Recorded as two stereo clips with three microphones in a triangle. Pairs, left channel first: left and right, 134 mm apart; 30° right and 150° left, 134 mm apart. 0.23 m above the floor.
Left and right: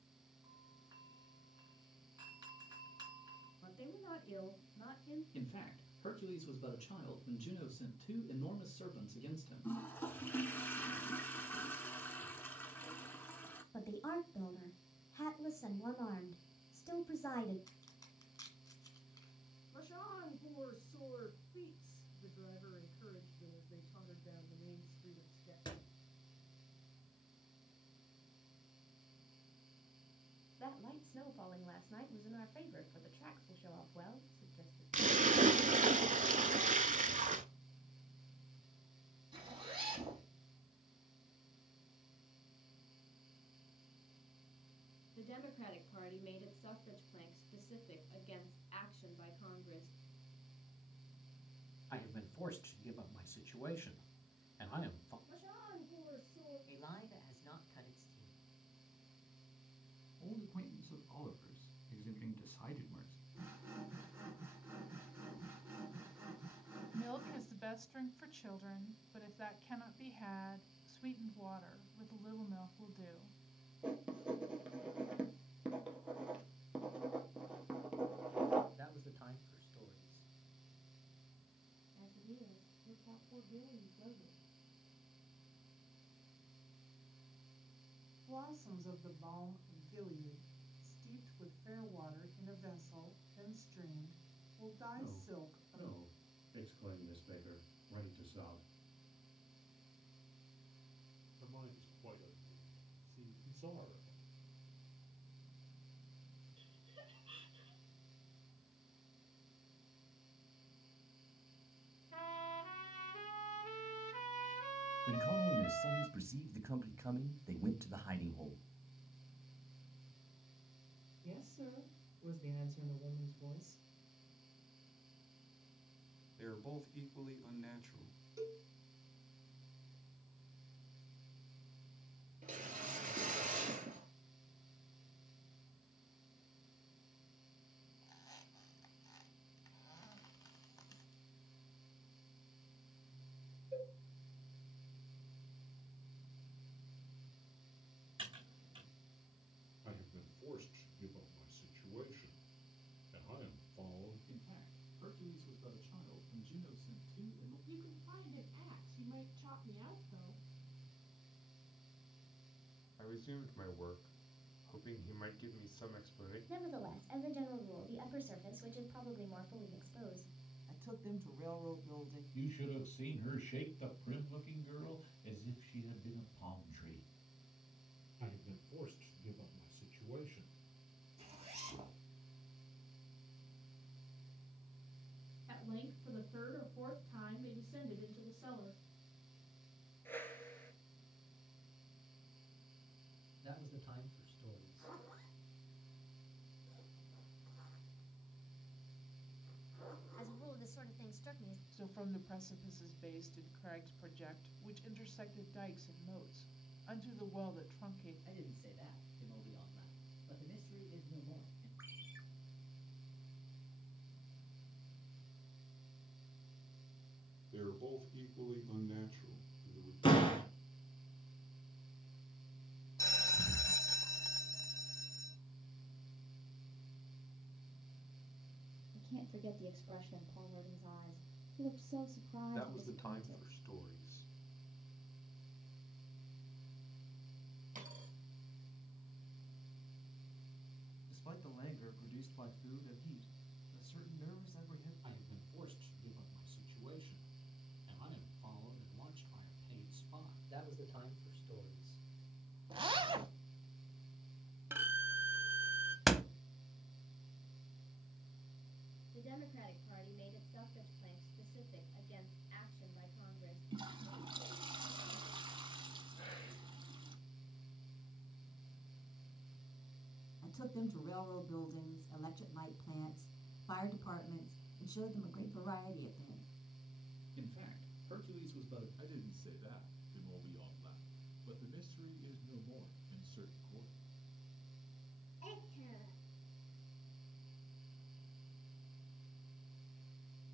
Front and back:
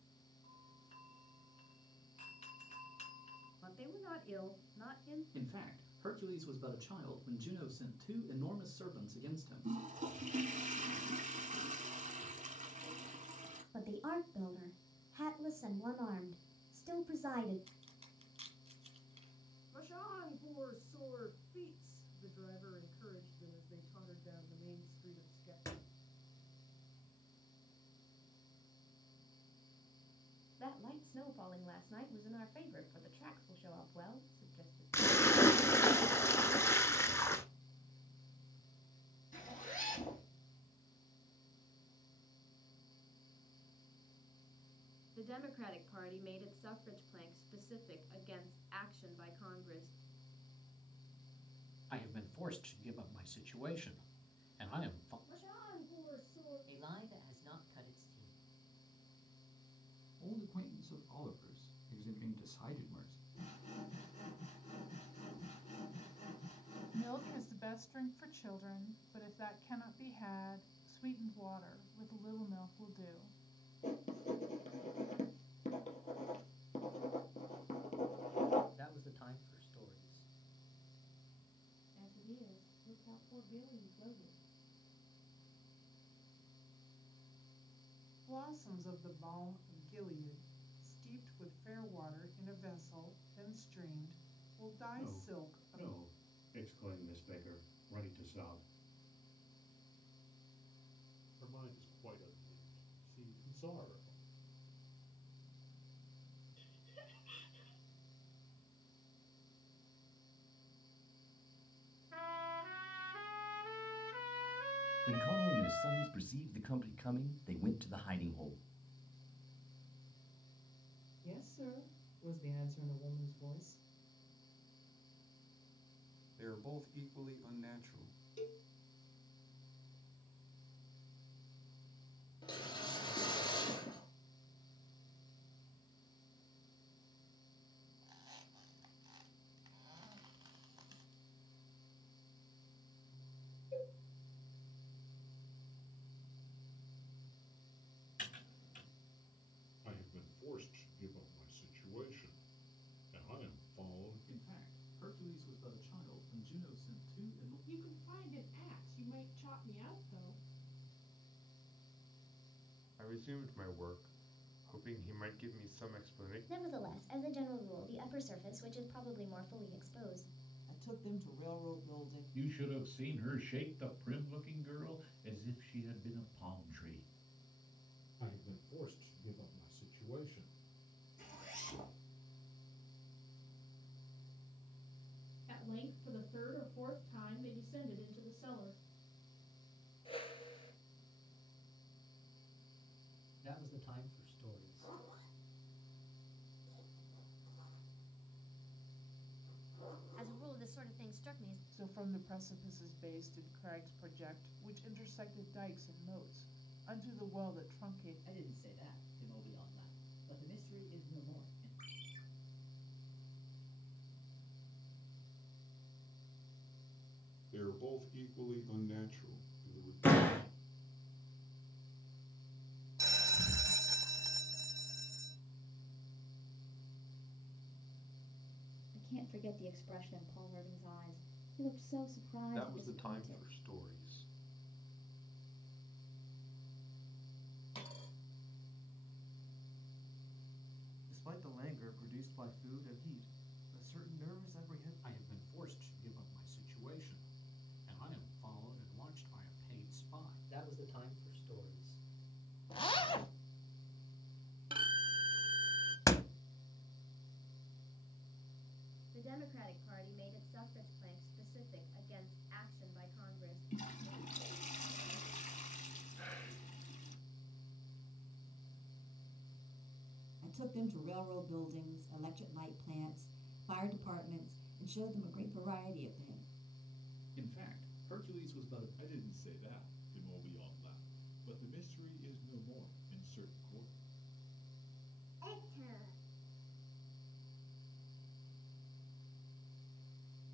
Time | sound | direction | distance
0.4 | a doorbell | 35° right | 3.5 m
3.6 | a woman speaking | 50° left | 2 m
5.3 | a man speaking | 95° left | 2.5 m
9.6 | a toilet flushing | 165° left | 0.8 m
13.7 | a woman speaking | 120° left | 1.2 m
17.7 | a crack | 145° left | 2.0 m
19.7 | a woman speaking | 40° left | 2 m
25.6 | a door slam | 40° left | 3 m
30.6 | a woman speaking | 30° left | 1.4 m
34.9 | a splash | 100° right | 0.6 m
39.3 | a zipper | 35° right | 4.5 m
45.2 | a woman speaking | 65° left | 1.9 m
51.9 | a man speaking | 45° left | 1.5 m
55.3 | a woman speaking | 75° right | 4 m
56.7 | a man speaking | 135° left | 1.7 m
60.2 | a man speaking | 20° left | 1.3 m
63.4 | sawing | 20° right | 2 m
66.9 | a woman speaking | 5° left | 1.1 m
73.8 | writing | 10° right | 1.6 m
78.8 | a man speaking | 75° right | 0.9 m
82.0 | a woman speaking | 50° right | 2.5 m
88.3 | a woman speaking | 120° right | 1.1 m
95.0 | a man speaking | 45° right | 4.5 m
101.4 | a man speaking | 60° right | 3.5 m
106.6 | laughter | 40° right | 5 m
112.1 | a trumpet | 75° left | 2.5 m
115.1 | a man speaking | 85° right | 0.9 m
121.2 | a woman speaking | 65° right | 4.5 m
126.4 | a man speaking | 175° right | 1.4 m
128.4 | a cowbell | 25° right | 0.7 m
132.4 | a whoosh | 85° right | 1.1 m
138.0 | a squeak | 130° left | 1.2 m
143.7 | a cowbell | 20° right | 3.5 m
148.2 | typing on a keyboard | 40° right | 5 m
149.8 | a man speaking | 25° right | 3.5 m
154.3 | a man speaking | 80° right | 1.9 m
157.7 | a woman speaking | 40° right | 1.9 m
163.0 | a man speaking | 75° left | 1.5 m
166.5 | a woman speaking | 125° right | 1.6 m
170.7 | a woman speaking | 20° right | 1.6 m
172.3 | a man speaking | 70° left | 3.5 m
178.2 | a man speaking | 80° right | 4.5 m
181.2 | a zipper | 45° right | 5 m
185.5 | a woman speaking | 30° right | 2.5 m
190.1 | a whoosh | 15° left | 1.0 m
193.4 | a man speaking | 40° right | 5 m
194.8 | a zipper | 5° left | 1.9 m
200.2 | a woman speaking | 85° left | 1.0 m
201.7 | a woman speaking | 170° left | 1.0 m
208.2 | a man speaking | 15° right | 3 m
211.8 | a ringtone | 20° right | 1.4 m
217.5 | a man speaking | 45° right | 4.5 m
220.0 | a door slam | 45° left | 1.9 m
223.0 | a bell | 125° left | 0.5 m
228.9 | a woman speaking | 45° right | 4.5 m
232.5 | a man speaking | 40° left | 1.3 m
237.8 | a dropped coin | 75° right | 3.5 m
241.1 | a man speaking | 90° left | 1.4 m
245.0 | a man speaking | 85° right | 1.9 m
250.5 | a man speaking | 40° right | 5 m
252.7 | a zipper | 60° right | 0.5 m
254.7 | a violin | 160° right | 0.7 m
256.1 | a door slam | straight ahead | 0.7 m
259.1 | a woman speaking | 85° left | 3 m
263.7 | a toilet flushing | 40° right | 0.6 m
266.2 | whispering | 45° left | 1.8 m
270.4 | a woman speaking | 145° left | 1.8 m
277.4 | a man speaking | 55° right | 3 m
279.0 | a man speaking | 40° right | 2 m
285.4 | a child speaking | 85° left | 2.0 m